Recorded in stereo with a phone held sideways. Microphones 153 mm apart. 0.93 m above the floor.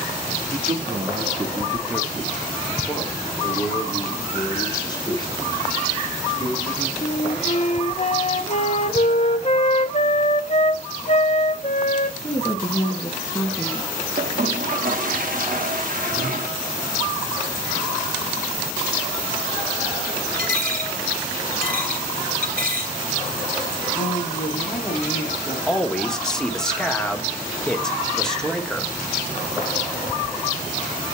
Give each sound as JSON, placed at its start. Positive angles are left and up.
{"t": 0.5, "sound": "a man speaking", "side_deg": -50, "distance_m": 1.3}
{"t": 7.0, "sound": "a flute", "side_deg": 50, "distance_m": 0.6}
{"t": 12.2, "sound": "a woman speaking", "side_deg": 20, "distance_m": 1.4}
{"t": 14.2, "sound": "a toilet flushing", "side_deg": -65, "distance_m": 0.8}
{"t": 20.4, "sound": "a dropped coin", "side_deg": -80, "distance_m": 2.0}
{"t": 23.9, "sound": "a woman speaking", "side_deg": 35, "distance_m": 5.0}
{"t": 25.7, "sound": "a man speaking", "side_deg": 5, "distance_m": 1.3}